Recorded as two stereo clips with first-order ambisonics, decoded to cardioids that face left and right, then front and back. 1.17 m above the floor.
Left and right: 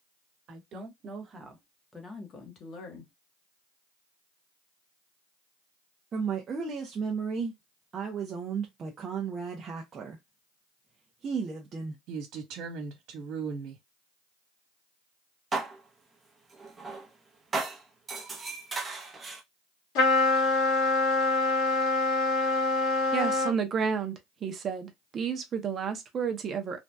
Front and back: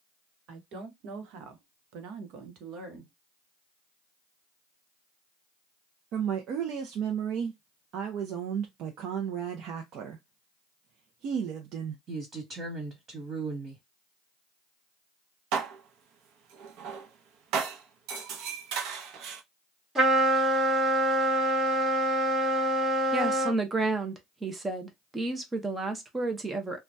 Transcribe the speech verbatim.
I don't know how, but I'm going to learn. From my earliest memory, I was owned by Conrad Hackler. He lived in... He is determined to ruin me. Yes, on the ground, he said. These were the last words he ever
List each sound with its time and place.
0.5 s a woman speaking: 140° right, 1.2 m; by 3.1 s 125° left, 1.1 m
6.1 s a woman speaking: 150° right, 0.5 m
12.1 s a woman speaking: 120° right, 1.2 m
15.5 s dishes clattering: 165° right, 0.6 m
19.9 s a trumpet: 105° left, 1.8 m
23.1 s a woman speaking: 115° right, 0.6 m